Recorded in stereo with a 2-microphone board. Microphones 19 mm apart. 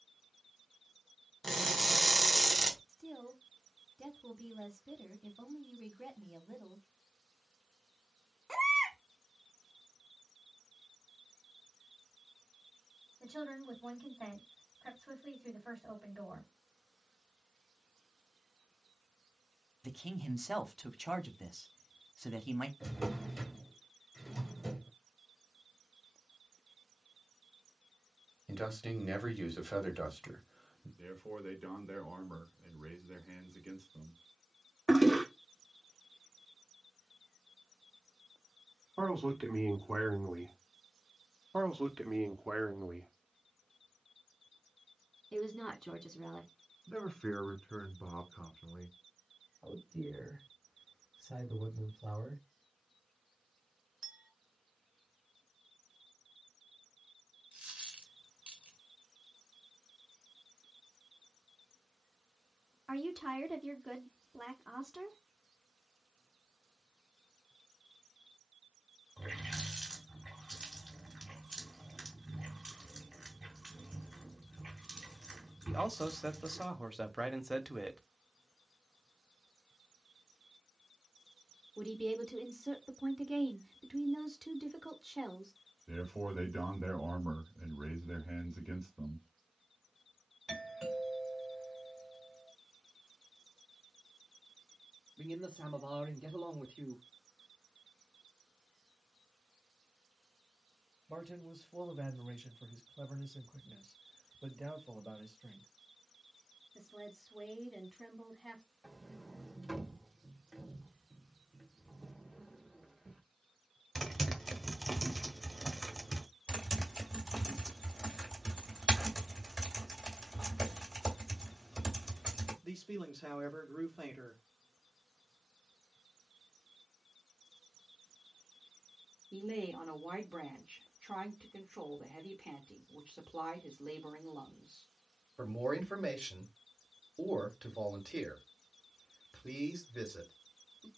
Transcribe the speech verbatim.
Still, death will be less bitter if only you regret me a little. The children, with one consent, crept swiftly through the first open door. The king himself took charge of this, so that he might... In dusting, never use a feather duster. Therefore they donned their armor and raised their hands against them. Charles looked at me inquiringly. Charles looked at me inquiringly. It was not George's relic. Never fear, returned Bob confidently. Oh dear, sighed the woodland flower. Are you tired of your good black oster? He also set the sawhorse upright and said to it, would he be able to insert the point again between those two difficult shells? Therefore they donned their armor and raised their hands against them. Bring in the samovar and get along with you. Martin was full of admiration for his cleverness and quickness, but doubtful about his strength. The sled swayed and trembled half... These feelings, however, grew fainter. He lay on a wide branch, trying to control the heavy panting which supplied his laboring lungs. For more information, or to volunteer, please visit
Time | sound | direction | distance
1.4 | crushing | 5° left (ahead or behind) | 1.7 m
2.9 | a woman speaking | 15° left (ahead or behind) | 1.1 m
8.5 | a baby crying | 20° left (ahead or behind) | 1.1 m
13.2 | a woman speaking | 35° right (ahead or behind) | 2.0 m
19.8 | a man speaking | 25° left (ahead or behind) | 0.8 m
22.8 | a drawer | 25° left (ahead or behind) | 0.8 m
28.5 | a man speaking | 5° right (ahead or behind) | 1.7 m
31.0 | a man speaking | 20° right (ahead or behind) | 1.8 m
34.9 | a toilet flushing | 20° left (ahead or behind) | 1.2 m
39.0 | a man speaking | 20° right (ahead or behind) | 1.3 m
41.5 | a man speaking | 20° right (ahead or behind) | 0.8 m
45.3 | a woman speaking | 20° left (ahead or behind) | 1.3 m
46.9 | a man speaking | 25° left (ahead or behind) | 1.2 m
49.6 | a man speaking | 25° right (ahead or behind) | 2.5 m
54.0 | a clink | 35° right (ahead or behind) | 1.7 m
57.5 | a dropped coin | 75° right (ahead or behind) | 1.1 m
62.9 | a woman speaking | 15° right (ahead or behind) | 0.7 m
69.2 | a running tap | 30° right (ahead or behind) | 2.5 m
75.7 | a man speaking | 20° left (ahead or behind) | 0.8 m
81.8 | a woman speaking | 5° left (ahead or behind) | 0.9 m
85.9 | a man speaking | 30° right (ahead or behind) | 2 m
90.5 | a doorbell | 20° right (ahead or behind) | 2.5 m
95.2 | a man speaking | 45° right (ahead or behind) | 1.0 m
101.1 | a man speaking | 5° left (ahead or behind) | 2.5 m
106.8 | a woman speaking | 25° left (ahead or behind) | 1.0 m
108.8 | a sliding door | 10° right (ahead or behind) | 1.0 m
114.0 | typing on a keyboard | centre (ahead or behind) | 1.1 m
116.5 | typing on a keyboard | 25° right (ahead or behind) | 2 m
122.6 | a man speaking | 20° right (ahead or behind) | 1.0 m
129.3 | a woman speaking | 45° right (ahead or behind) | 1.2 m
135.4 | a man speaking | 45° right (ahead or behind) | 1.4 m